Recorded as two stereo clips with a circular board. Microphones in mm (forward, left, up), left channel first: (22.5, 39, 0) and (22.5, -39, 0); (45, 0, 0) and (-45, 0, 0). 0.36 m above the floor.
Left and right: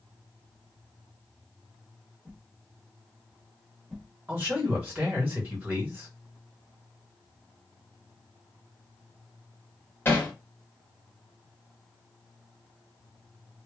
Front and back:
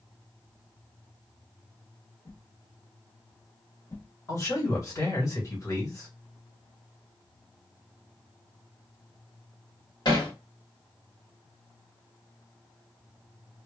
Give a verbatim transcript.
I'll show you upstairs, if you please.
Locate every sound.
2.2 s a whoosh: straight ahead, 1.2 m
4.3 s a man speaking: 35° right, 1.9 m
10.1 s hammering: 30° left, 1.2 m